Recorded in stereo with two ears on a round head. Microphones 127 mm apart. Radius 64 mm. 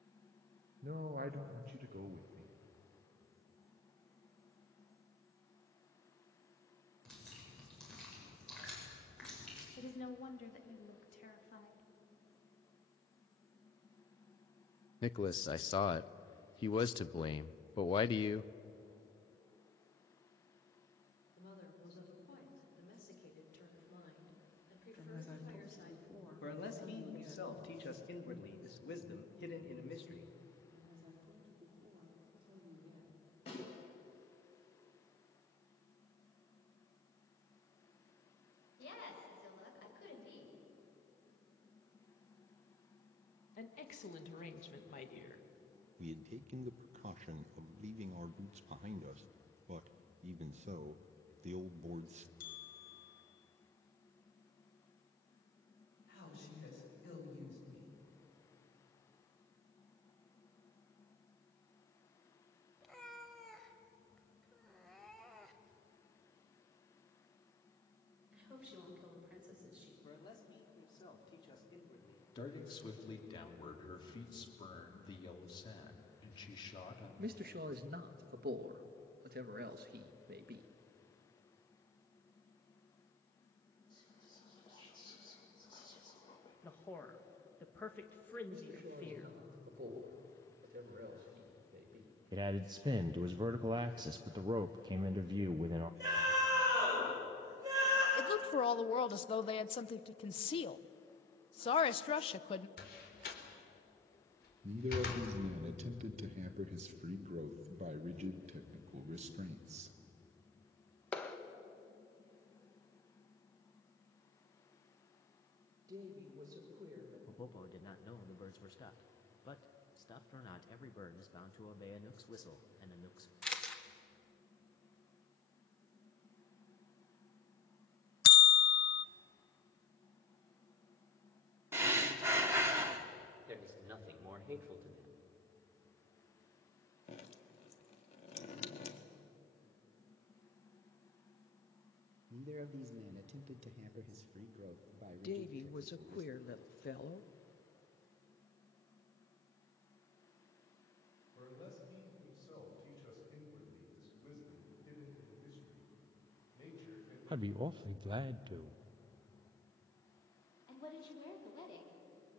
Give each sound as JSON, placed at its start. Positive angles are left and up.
{"t": 0.8, "sound": "a man speaking", "side_deg": -55, "distance_m": 1.2}
{"t": 7.0, "sound": "dripping", "side_deg": 5, "distance_m": 8.5}
{"t": 9.8, "sound": "a woman speaking", "side_deg": 55, "distance_m": 2.5}
{"t": 15.0, "sound": "a man speaking", "side_deg": 30, "distance_m": 0.5}
{"t": 21.4, "sound": "a woman speaking", "side_deg": 70, "distance_m": 4.5}
{"t": 25.0, "sound": "a woman speaking", "side_deg": 15, "distance_m": 3.5}
{"t": 26.4, "sound": "a man speaking", "side_deg": 85, "distance_m": 3.0}
{"t": 30.7, "sound": "a woman speaking", "side_deg": -35, "distance_m": 4.5}
{"t": 33.5, "sound": "a snare drum", "side_deg": 45, "distance_m": 8.5}
{"t": 38.8, "sound": "a woman speaking", "side_deg": 85, "distance_m": 6.0}
{"t": 43.6, "sound": "a woman speaking", "side_deg": 55, "distance_m": 2.0}
{"t": 46.0, "sound": "a man speaking", "side_deg": -50, "distance_m": 0.9}
{"t": 52.4, "sound": "a bell", "side_deg": 65, "distance_m": 4.0}
{"t": 56.1, "sound": "a woman speaking", "side_deg": 85, "distance_m": 8.5}
{"t": 62.8, "sound": "a cat meowing", "side_deg": 0, "distance_m": 1.6}
{"t": 68.3, "sound": "a woman speaking", "side_deg": -10, "distance_m": 6.5}
{"t": 70.0, "sound": "a man speaking", "side_deg": 30, "distance_m": 3.5}
{"t": 72.3, "sound": "a man speaking", "side_deg": 30, "distance_m": 3.0}
{"t": 77.2, "sound": "a man speaking", "side_deg": -70, "distance_m": 1.5}
{"t": 83.9, "sound": "whispering", "side_deg": 30, "distance_m": 2.0}
{"t": 86.6, "sound": "a man speaking", "side_deg": 15, "distance_m": 1.9}
{"t": 88.5, "sound": "a man speaking", "side_deg": -65, "distance_m": 2.5}
{"t": 92.3, "sound": "a man speaking", "side_deg": -30, "distance_m": 0.6}
{"t": 96.0, "sound": "a scream", "side_deg": -25, "distance_m": 8.5}
{"t": 98.2, "sound": "a woman speaking", "side_deg": 40, "distance_m": 0.7}
{"t": 102.8, "sound": "a door slam", "side_deg": 70, "distance_m": 4.0}
{"t": 104.6, "sound": "a man speaking", "side_deg": -50, "distance_m": 1.5}
{"t": 111.1, "sound": "a clap", "side_deg": 10, "distance_m": 1.7}
{"t": 115.9, "sound": "a woman speaking", "side_deg": -25, "distance_m": 4.5}
{"t": 117.3, "sound": "a man speaking", "side_deg": 30, "distance_m": 1.1}
{"t": 123.4, "sound": "a camera shutter", "side_deg": 5, "distance_m": 1.8}
{"t": 128.2, "sound": "a bell", "side_deg": 75, "distance_m": 0.5}
{"t": 131.7, "sound": "breathing", "side_deg": -20, "distance_m": 1.5}
{"t": 133.5, "sound": "a man speaking", "side_deg": -15, "distance_m": 2.5}
{"t": 137.1, "sound": "dripping", "side_deg": 45, "distance_m": 1.5}
{"t": 142.3, "sound": "a man speaking", "side_deg": -45, "distance_m": 1.1}
{"t": 145.2, "sound": "a woman speaking", "side_deg": 70, "distance_m": 0.9}
{"t": 151.3, "sound": "a man speaking", "side_deg": 25, "distance_m": 6.5}
{"t": 157.3, "sound": "a man speaking", "side_deg": -35, "distance_m": 0.6}
{"t": 160.7, "sound": "a woman speaking", "side_deg": 30, "distance_m": 4.0}